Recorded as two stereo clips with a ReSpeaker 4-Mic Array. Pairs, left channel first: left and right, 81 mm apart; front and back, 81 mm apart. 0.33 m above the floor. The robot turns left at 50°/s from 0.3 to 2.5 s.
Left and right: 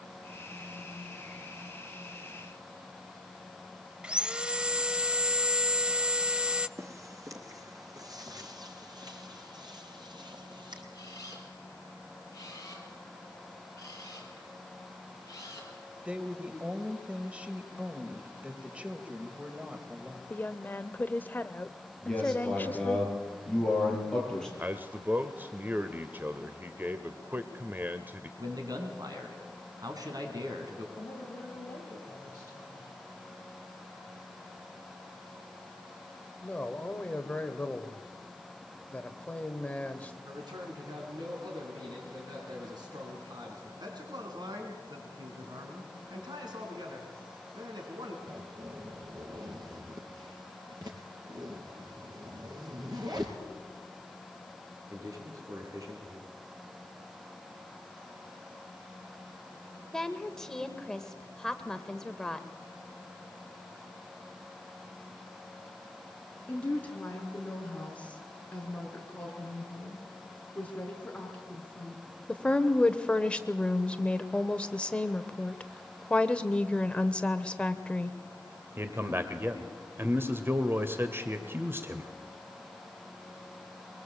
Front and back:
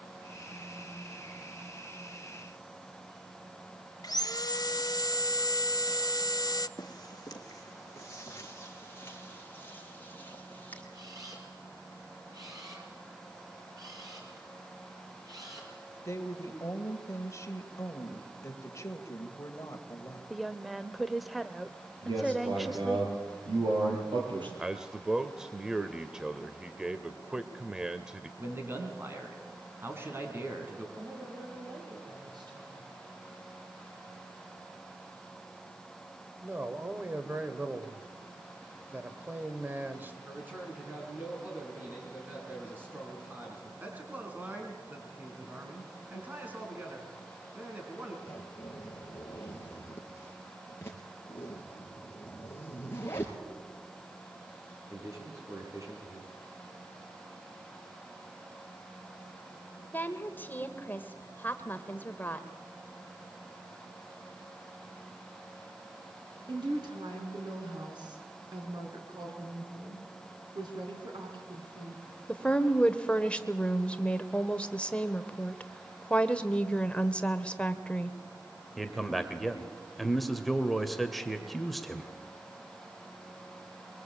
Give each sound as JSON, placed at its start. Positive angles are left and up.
{"t": 4.0, "sound": "sawing", "azimuth_deg": -15, "distance_m": 0.6}
{"t": 6.8, "sound": "footsteps", "azimuth_deg": -35, "distance_m": 2.5}
{"t": 10.9, "sound": "a camera shutter", "azimuth_deg": 140, "distance_m": 5.5}
{"t": 16.1, "sound": "a woman speaking", "azimuth_deg": -25, "distance_m": 1.8}
{"t": 20.3, "sound": "a woman speaking", "azimuth_deg": 90, "distance_m": 0.8}
{"t": 22.0, "sound": "a man speaking", "azimuth_deg": 170, "distance_m": 7.5}
{"t": 24.6, "sound": "a man speaking", "azimuth_deg": -110, "distance_m": 0.9}
{"t": 28.4, "sound": "a man speaking", "azimuth_deg": -120, "distance_m": 4.0}
{"t": 31.0, "sound": "a woman speaking", "azimuth_deg": 150, "distance_m": 8.0}
{"t": 36.4, "sound": "a man speaking", "azimuth_deg": 145, "distance_m": 1.7}
{"t": 40.2, "sound": "a man speaking", "azimuth_deg": -115, "distance_m": 4.5}
{"t": 43.8, "sound": "a man speaking", "azimuth_deg": -110, "distance_m": 4.0}
{"t": 48.3, "sound": "a zipper", "azimuth_deg": -60, "distance_m": 3.5}
{"t": 54.9, "sound": "a man speaking", "azimuth_deg": -135, "distance_m": 7.0}
{"t": 59.9, "sound": "a woman speaking", "azimuth_deg": 15, "distance_m": 1.5}
{"t": 66.5, "sound": "a woman speaking", "azimuth_deg": 160, "distance_m": 4.0}
{"t": 72.3, "sound": "a woman speaking", "azimuth_deg": 40, "distance_m": 1.0}
{"t": 78.8, "sound": "a man speaking", "azimuth_deg": -85, "distance_m": 1.4}